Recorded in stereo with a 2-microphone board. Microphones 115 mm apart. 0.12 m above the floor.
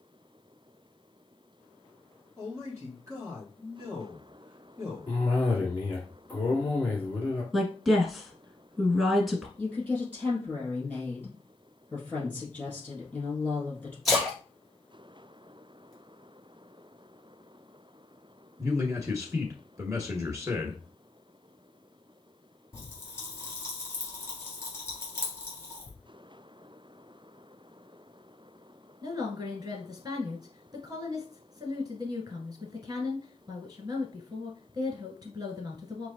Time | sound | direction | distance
2.4 | a man speaking | 30° right (ahead or behind) | 2.5 m
5.1 | a cough | 15° left (ahead or behind) | 1.5 m
7.5 | a woman speaking | centre (ahead or behind) | 1.3 m
9.6 | a woman speaking | 10° left (ahead or behind) | 3.5 m
14.1 | a splash | centre (ahead or behind) | 3 m
18.6 | a man speaking | 30° right (ahead or behind) | 1.1 m
22.7 | a pop | 20° left (ahead or behind) | 2.5 m
29.0 | a woman speaking | 35° right (ahead or behind) | 1.7 m